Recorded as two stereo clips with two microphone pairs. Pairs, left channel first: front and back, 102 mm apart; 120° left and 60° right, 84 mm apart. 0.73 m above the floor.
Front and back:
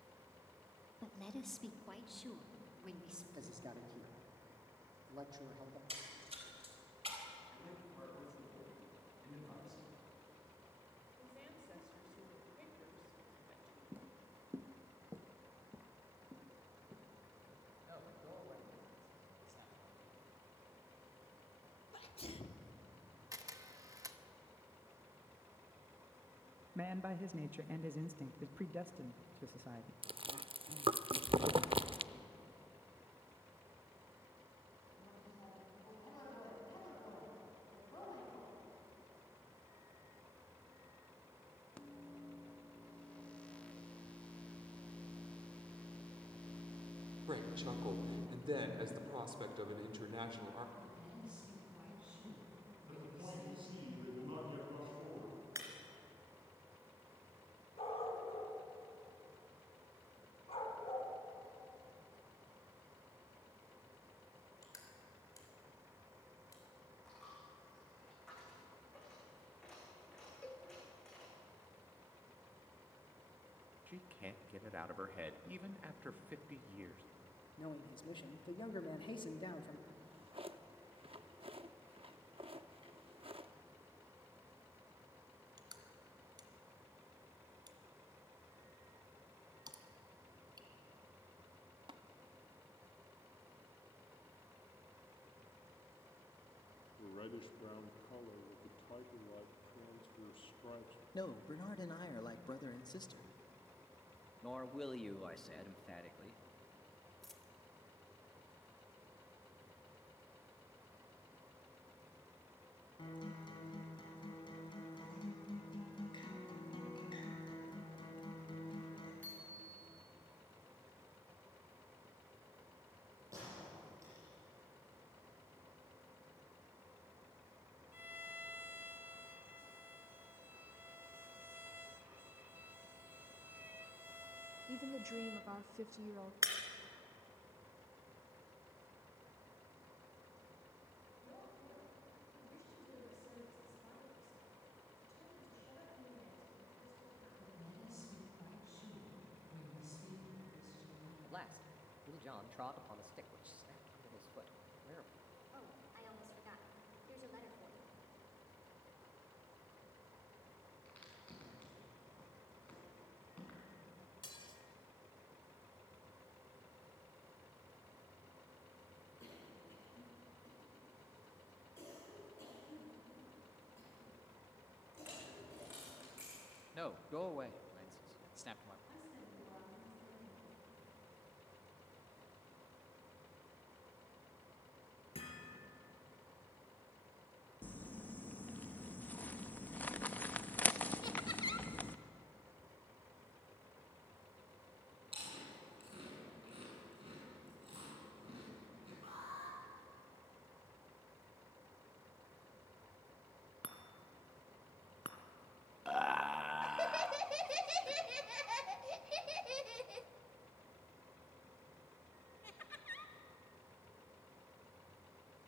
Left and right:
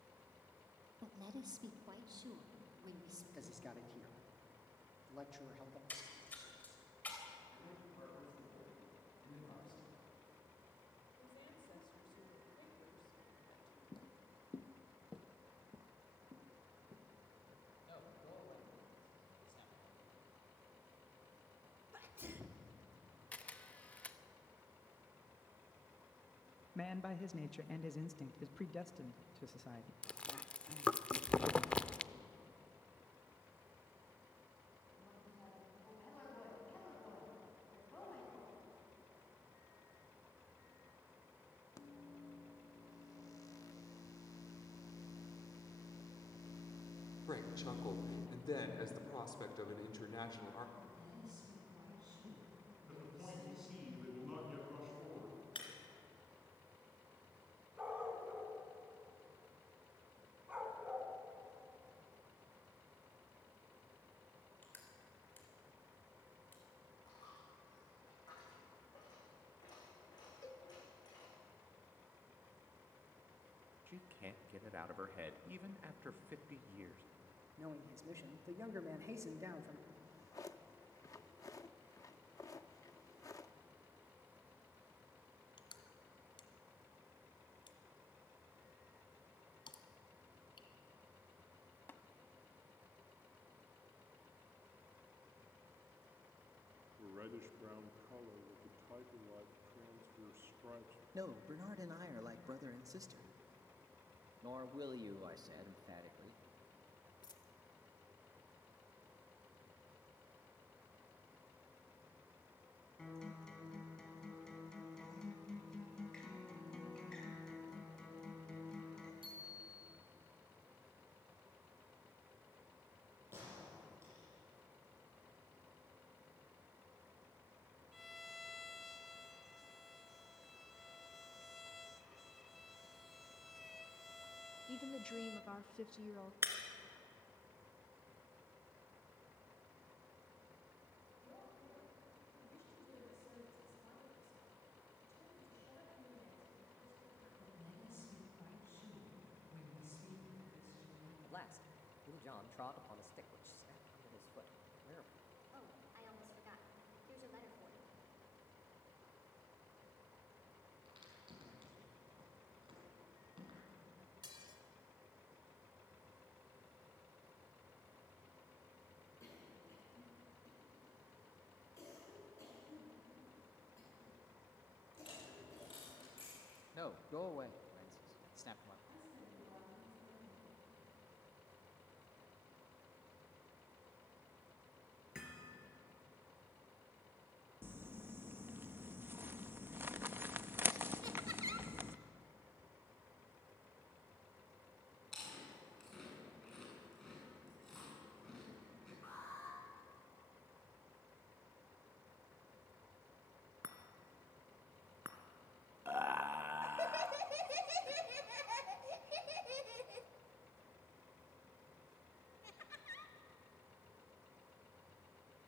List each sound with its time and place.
1.0 s a woman speaking: 75° right, 1.2 m; by 3.2 s 95° right, 2 m
3.3 s a man speaking: 145° right, 1.7 m
5.9 s a splash: 170° right, 3.5 m
7.5 s a man speaking: 95° left, 7 m
11.2 s a woman speaking: 100° left, 3.5 m
13.9 s footsteps: 110° left, 1.7 m; by 18.9 s 90° right, 6 m
17.9 s a man speaking: 125° left, 3.5 m
21.9 s a sneeze: 5° left, 1.2 m
23.3 s a camera shutter: straight behind, 1.0 m
26.8 s a man speaking: 160° right, 0.5 m
30.0 s chewing: 160° right, 0.5 m
35.0 s a woman speaking: 50° left, 6.5 m
41.8 s a microwave: 80° left, 0.9 m
47.3 s a woman speaking: 155° left, 2 m
50.8 s a woman speaking: 100° right, 8.5 m
52.9 s a man speaking: 145° right, 7 m
55.5 s breaking glass: 125° left, 3 m
57.8 s a dog barking: 15° left, 3 m
64.6 s crushing: 55° left, 3.5 m
67.0 s a dropped coin: 85° left, 7.5 m
70.4 s a cowbell: 80° left, 1.9 m
73.9 s a man speaking: 110° right, 0.9 m
77.6 s a man speaking: 10° right, 1.3 m
79.9 s a drawer: 170° left, 0.8 m
85.6 s crushing: 140° left, 1.5 m
91.9 s tapping: straight behind, 0.8 m
97.0 s a man speaking: 5° right, 1.2 m
101.1 s a man speaking: 30° right, 0.9 m
104.4 s a man speaking: 80° right, 0.9 m
107.2 s a dropped coin: 90° left, 1.4 m
113.0 s a guitar: 40° left, 3 m
119.2 s a bicycle bell: 70° right, 6 m
123.3 s a gunshot: 120° right, 8.5 m
127.9 s a violin: 150° right, 0.8 m
134.7 s a woman speaking: 170° right, 0.6 m
136.4 s breaking glass: 120° right, 2 m
141.2 s a man speaking: 65° left, 5.5 m
147.4 s a woman speaking: 60° left, 4.5 m
151.2 s a man speaking: 125° left, 0.9 m
155.5 s a woman speaking: 115° right, 2.5 m
160.8 s a crack: 70° right, 5 m
164.2 s dishes clattering: 35° right, 1.9 m
169.2 s a cough: 65° left, 9 m
174.9 s a dropped coin: 115° left, 8.5 m
176.7 s a man speaking: 95° left, 0.7 m
178.9 s a woman speaking: 90° right, 6 m
185.2 s hammering: 20° left, 4 m
187.6 s crumpling: 45° right, 0.6 m
191.0 s laughter: 30° right, 0.7 m
195.1 s chewing: 155° right, 7.5 m
199.0 s an alarm: 170° right, 6.5 m
203.6 s a chime: 5° right, 1.4 m
205.8 s laughter: 100° right, 0.6 m
212.4 s laughter: 70° left, 0.8 m